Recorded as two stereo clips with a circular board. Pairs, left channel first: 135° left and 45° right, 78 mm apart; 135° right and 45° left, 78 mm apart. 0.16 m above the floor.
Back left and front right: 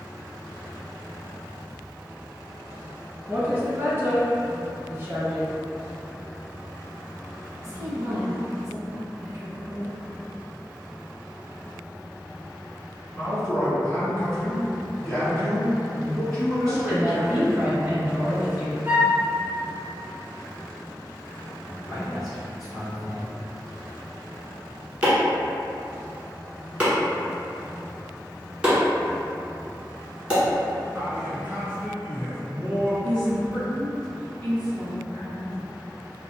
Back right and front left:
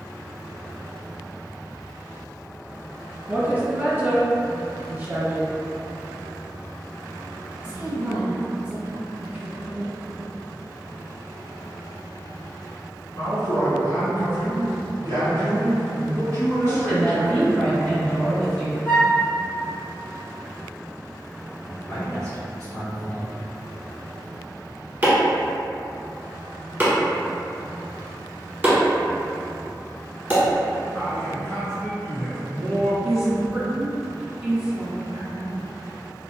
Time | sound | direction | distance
3.3 | a woman speaking | 10° right | 1.5 m
7.6 | a woman speaking | 10° right | 1.3 m
13.1 | a woman speaking | 155° right | 1.4 m
16.6 | a woman speaking | 95° right | 1.5 m
18.9 | a flute | 100° right | 1.5 m
21.7 | a man speaking | 140° right | 1.6 m
25.0 | chopping | 15° left | 1.4 m
30.9 | a man speaking | 80° right | 1.9 m
33.0 | a woman speaking | 115° left | 1.0 m